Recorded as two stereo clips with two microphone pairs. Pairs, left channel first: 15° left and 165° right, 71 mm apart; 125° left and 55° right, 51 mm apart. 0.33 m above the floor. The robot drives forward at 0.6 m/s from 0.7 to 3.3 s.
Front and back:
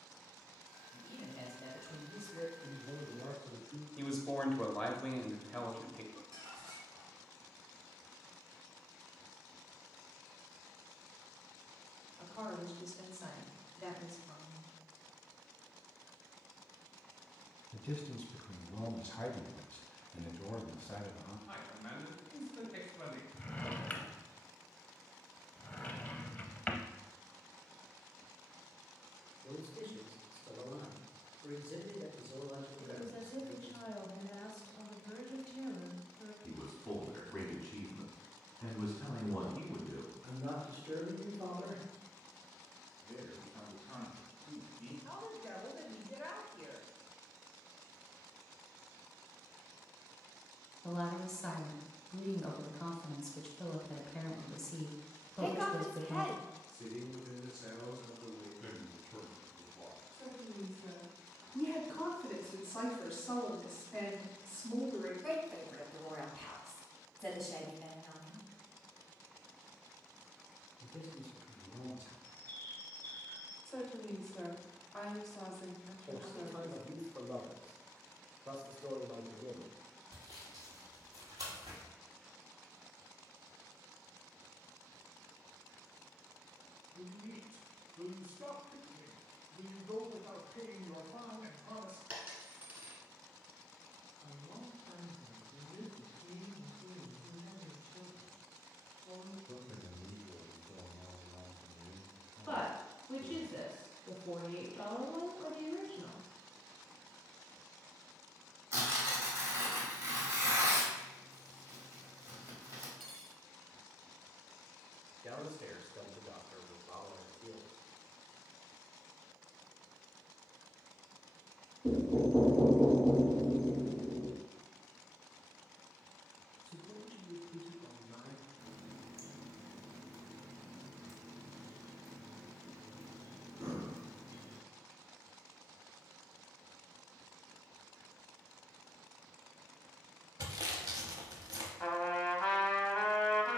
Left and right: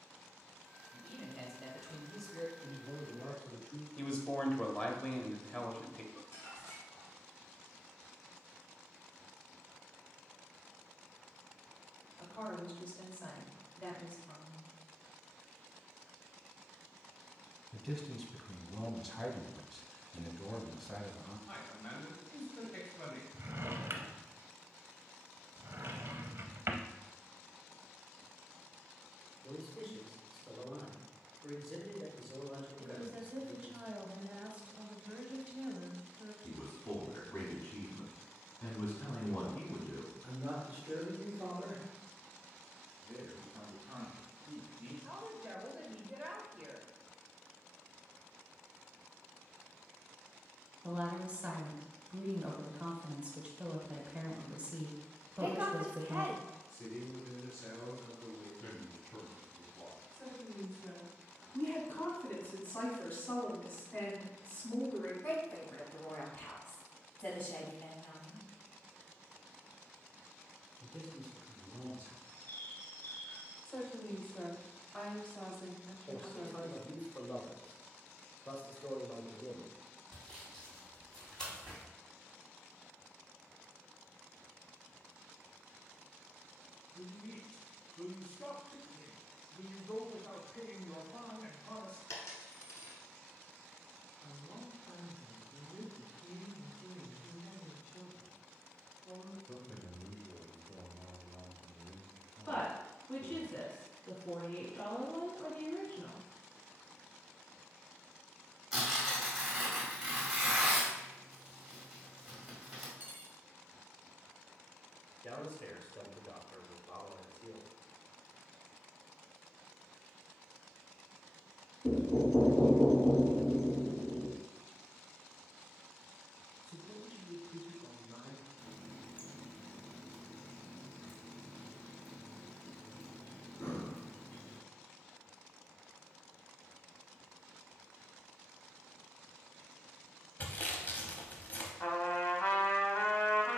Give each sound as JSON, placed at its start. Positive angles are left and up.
{"t": 0.9, "sound": "a man speaking", "azimuth_deg": 20, "distance_m": 2.0}
{"t": 2.6, "sound": "a man speaking", "azimuth_deg": 175, "distance_m": 1.7}
{"t": 4.0, "sound": "a man speaking", "azimuth_deg": 90, "distance_m": 1.0}
{"t": 6.2, "sound": "crumpling", "azimuth_deg": 150, "distance_m": 2.0}
{"t": 12.2, "sound": "a woman speaking", "azimuth_deg": 110, "distance_m": 1.1}
{"t": 17.7, "sound": "a man speaking", "azimuth_deg": 40, "distance_m": 0.9}
{"t": 21.5, "sound": "a man speaking", "azimuth_deg": 100, "distance_m": 2.0}
{"t": 23.3, "sound": "a drawer", "azimuth_deg": -55, "distance_m": 0.6}
{"t": 29.4, "sound": "a man speaking", "azimuth_deg": -140, "distance_m": 1.2}
{"t": 32.8, "sound": "a woman speaking", "azimuth_deg": -45, "distance_m": 0.8}
{"t": 36.4, "sound": "a man speaking", "azimuth_deg": 95, "distance_m": 2.0}
{"t": 40.2, "sound": "a man speaking", "azimuth_deg": -140, "distance_m": 1.4}
{"t": 43.0, "sound": "a man speaking", "azimuth_deg": -75, "distance_m": 1.2}
{"t": 45.0, "sound": "a woman speaking", "azimuth_deg": -115, "distance_m": 1.1}
{"t": 50.8, "sound": "a woman speaking", "azimuth_deg": -60, "distance_m": 0.9}
{"t": 55.4, "sound": "a woman speaking", "azimuth_deg": -90, "distance_m": 1.3}
{"t": 56.7, "sound": "a man speaking", "azimuth_deg": 130, "distance_m": 2.0}
{"t": 58.6, "sound": "a man speaking", "azimuth_deg": 85, "distance_m": 1.6}
{"t": 60.1, "sound": "a woman speaking", "azimuth_deg": -170, "distance_m": 1.6}
{"t": 61.5, "sound": "a woman speaking", "azimuth_deg": 90, "distance_m": 2.5}
{"t": 65.2, "sound": "a woman speaking", "azimuth_deg": 100, "distance_m": 2.0}
{"t": 70.8, "sound": "a man speaking", "azimuth_deg": 150, "distance_m": 1.8}
{"t": 72.2, "sound": "a bird", "azimuth_deg": 80, "distance_m": 1.8}
{"t": 73.7, "sound": "a woman speaking", "azimuth_deg": 85, "distance_m": 1.1}
{"t": 76.1, "sound": "a man speaking", "azimuth_deg": 135, "distance_m": 0.9}
{"t": 80.1, "sound": "sawing", "azimuth_deg": -160, "distance_m": 2.0}
{"t": 86.9, "sound": "a woman speaking", "azimuth_deg": 160, "distance_m": 1.1}
{"t": 92.1, "sound": "a dropped coin", "azimuth_deg": 125, "distance_m": 1.1}
{"t": 94.2, "sound": "a woman speaking", "azimuth_deg": 150, "distance_m": 1.4}
{"t": 99.5, "sound": "a man speaking", "azimuth_deg": 155, "distance_m": 1.0}
{"t": 102.5, "sound": "a woman speaking", "azimuth_deg": 75, "distance_m": 1.5}
{"t": 108.7, "sound": "tearing paper", "azimuth_deg": -140, "distance_m": 1.6}
{"t": 113.0, "sound": "cutlery clinking", "azimuth_deg": -75, "distance_m": 0.9}
{"t": 115.2, "sound": "a man speaking", "azimuth_deg": 135, "distance_m": 1.0}
{"t": 121.8, "sound": "knocking", "azimuth_deg": 180, "distance_m": 1.8}
{"t": 126.6, "sound": "a man speaking", "azimuth_deg": -20, "distance_m": 1.0}
{"t": 128.6, "sound": "a running tap", "azimuth_deg": 160, "distance_m": 0.9}
{"t": 133.6, "sound": "breathing", "azimuth_deg": 150, "distance_m": 0.9}
{"t": 140.4, "sound": "sawing", "azimuth_deg": 170, "distance_m": 0.7}
{"t": 141.8, "sound": "a trumpet", "azimuth_deg": 85, "distance_m": 0.7}